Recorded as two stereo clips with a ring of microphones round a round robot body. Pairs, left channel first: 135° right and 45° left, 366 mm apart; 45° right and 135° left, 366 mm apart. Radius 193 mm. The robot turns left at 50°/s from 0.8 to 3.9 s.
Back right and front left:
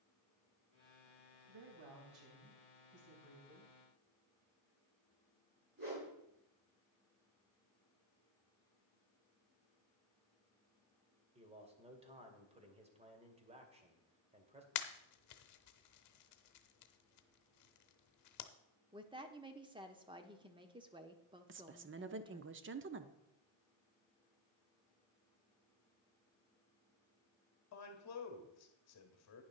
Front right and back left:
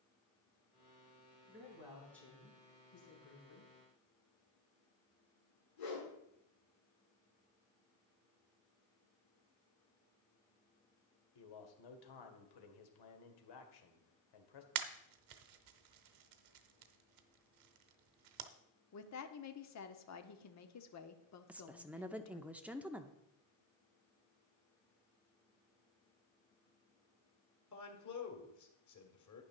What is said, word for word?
"Very well, Jim," he said briefly. He lost no time in putting his plan into action, and pressed... With that, you may be satisfied he can make his way both a specimen of an English gentleman. "Fine clothes," said the First.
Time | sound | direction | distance
1.5 | a woman speaking | 75° left | 4 m
5.8 | a whoosh | 15° right | 6.5 m
11.3 | a man speaking | 30° right | 1.9 m
14.8 | a pop | 175° left | 0.8 m
18.9 | a woman speaking | 30° right | 1.0 m
21.5 | a woman speaking | 50° left | 0.7 m
27.7 | a man speaking | 90° right | 2 m